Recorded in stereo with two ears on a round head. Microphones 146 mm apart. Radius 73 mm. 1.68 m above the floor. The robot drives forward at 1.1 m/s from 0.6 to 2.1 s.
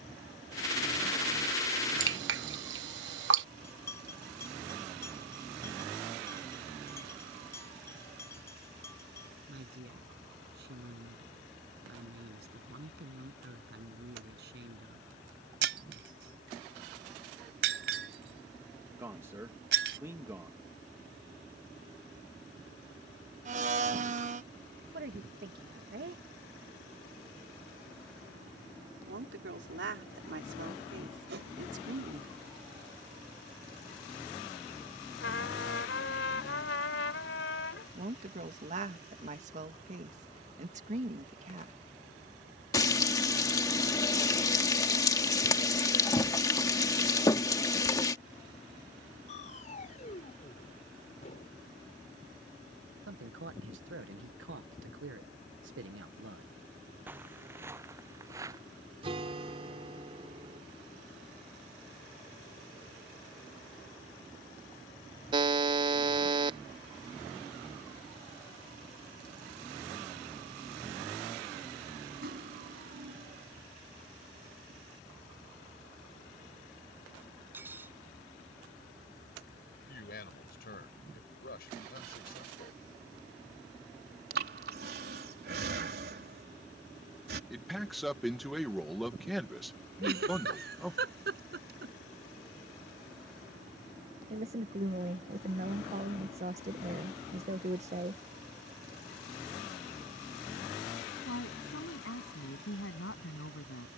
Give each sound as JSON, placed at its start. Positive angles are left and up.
{"t": 2.0, "sound": "dripping", "side_deg": -85}
{"t": 3.6, "sound": "a bell", "side_deg": 15}
{"t": 9.5, "sound": "a woman speaking", "side_deg": -70}
{"t": 15.6, "sound": "breaking glass", "side_deg": -75}
{"t": 19.0, "sound": "a man speaking", "side_deg": -15}
{"t": 23.4, "sound": "a blender", "side_deg": -45}
{"t": 24.9, "sound": "a woman speaking", "side_deg": -65}
{"t": 29.1, "sound": "a woman speaking", "side_deg": -80}
{"t": 31.3, "sound": "a whoosh", "side_deg": -75}
{"t": 35.2, "sound": "a trumpet", "side_deg": 85}
{"t": 38.0, "sound": "a woman speaking", "side_deg": -45}
{"t": 42.7, "sound": "frying", "side_deg": 20}
{"t": 49.3, "sound": "crushing", "side_deg": 45}
{"t": 53.1, "sound": "a man speaking", "side_deg": -85}
{"t": 57.1, "sound": "footsteps", "side_deg": -10}
{"t": 59.0, "sound": "a guitar", "side_deg": -35}
{"t": 65.3, "sound": "a buzzer", "side_deg": -30}
{"t": 72.2, "sound": "cutlery clinking", "side_deg": -65}
{"t": 77.5, "sound": "cutlery clinking", "side_deg": -15}
{"t": 79.9, "sound": "a man speaking", "side_deg": 60}
{"t": 84.3, "sound": "breathing", "side_deg": -65}
{"t": 87.5, "sound": "a man speaking", "side_deg": 0}
{"t": 90.0, "sound": "a giggle", "side_deg": -70}
{"t": 94.3, "sound": "a woman speaking", "side_deg": -40}
{"t": 101.2, "sound": "a woman speaking", "side_deg": 85}